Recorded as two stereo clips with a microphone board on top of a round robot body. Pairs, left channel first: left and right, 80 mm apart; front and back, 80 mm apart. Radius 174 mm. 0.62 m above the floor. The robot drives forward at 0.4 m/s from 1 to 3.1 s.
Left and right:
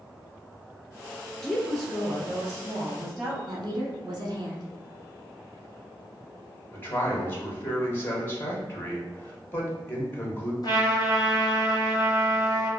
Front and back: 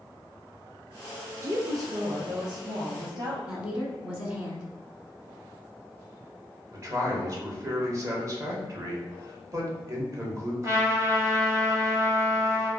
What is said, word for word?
Duke was slower, though small, was stout. That leader was at hand. The trials were fairly satisfactory, but inconclusive.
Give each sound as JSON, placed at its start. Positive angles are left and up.
{"t": 1.4, "sound": "a woman speaking", "azimuth_deg": 175, "distance_m": 0.6}
{"t": 3.5, "sound": "a woman speaking", "azimuth_deg": -115, "distance_m": 1.0}
{"t": 6.7, "sound": "a man speaking", "azimuth_deg": 145, "distance_m": 1.1}
{"t": 10.6, "sound": "a trumpet", "azimuth_deg": 125, "distance_m": 0.9}